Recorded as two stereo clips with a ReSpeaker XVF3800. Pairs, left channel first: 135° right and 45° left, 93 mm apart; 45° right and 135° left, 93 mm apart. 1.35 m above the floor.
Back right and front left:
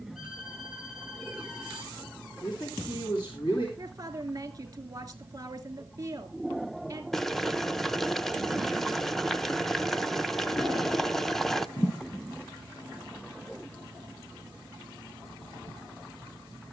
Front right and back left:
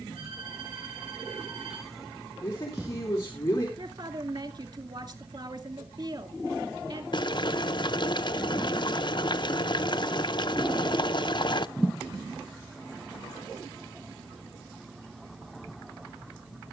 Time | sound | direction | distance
0.1 | a violin | 125° left | 7.5 m
2.4 | a man speaking | 105° right | 4 m
3.8 | a woman speaking | 95° left | 2.5 m
7.1 | boiling | 50° right | 0.6 m
11.8 | a thud | 140° right | 4.5 m